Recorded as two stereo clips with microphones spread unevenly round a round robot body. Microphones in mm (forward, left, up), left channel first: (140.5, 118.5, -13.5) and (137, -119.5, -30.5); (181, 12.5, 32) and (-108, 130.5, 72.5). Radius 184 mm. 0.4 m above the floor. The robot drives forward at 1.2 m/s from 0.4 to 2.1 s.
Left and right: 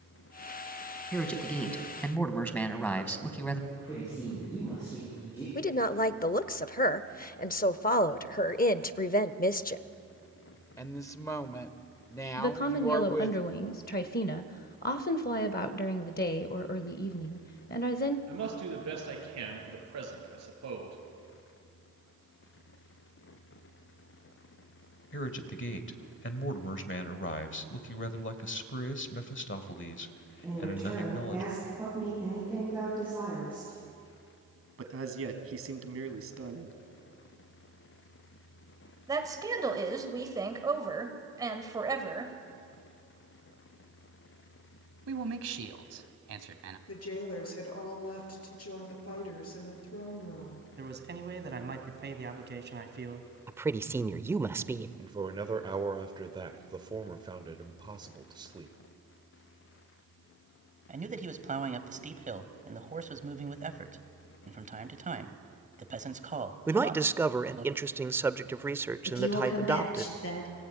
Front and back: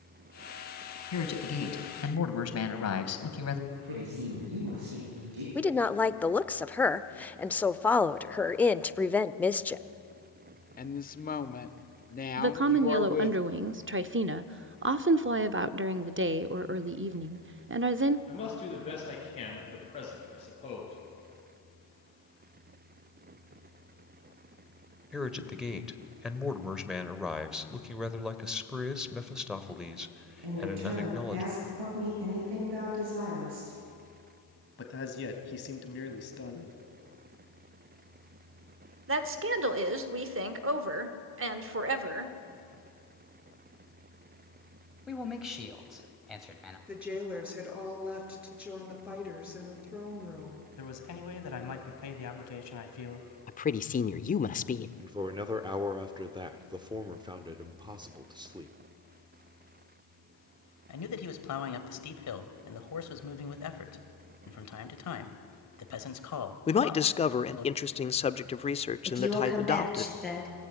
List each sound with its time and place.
1.1 s a man speaking: 5° left, 4.5 m
3.7 s a woman speaking: 170° left, 9.5 m
5.5 s a woman speaking: 50° left, 1.1 m
10.8 s a woman speaking: 15° left, 1.4 m
12.4 s a woman speaking: 125° left, 1.2 m
18.3 s a man speaking: 95° right, 7.5 m
25.1 s a man speaking: 65° left, 2.5 m
30.4 s a woman speaking: 175° right, 9.5 m
34.8 s a man speaking: 75° right, 3 m
39.1 s a woman speaking: 160° right, 1.7 m
45.1 s a man speaking: 110° right, 2 m
46.9 s a woman speaking: 70° left, 8 m
50.8 s a man speaking: 55° right, 3.5 m
53.5 s a woman speaking: 25° right, 1.0 m
55.0 s a man speaking: 130° right, 1.4 m
60.9 s a man speaking: 40° right, 2.5 m
66.7 s a man speaking: 30° right, 0.8 m
69.0 s a woman speaking: 65° left, 8 m